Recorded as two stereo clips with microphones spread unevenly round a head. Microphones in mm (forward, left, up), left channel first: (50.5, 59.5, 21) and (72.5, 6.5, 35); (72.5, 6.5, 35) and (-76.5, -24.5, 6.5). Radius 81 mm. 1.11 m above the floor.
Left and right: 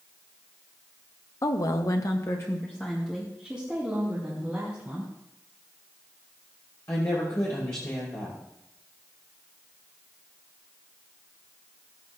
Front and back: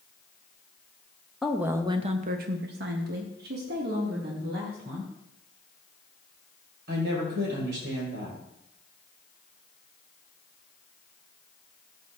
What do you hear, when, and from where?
1.4 s a woman speaking: 105° left, 1.4 m; by 5.1 s 140° right, 4 m
6.9 s a woman speaking: 170° left, 6.5 m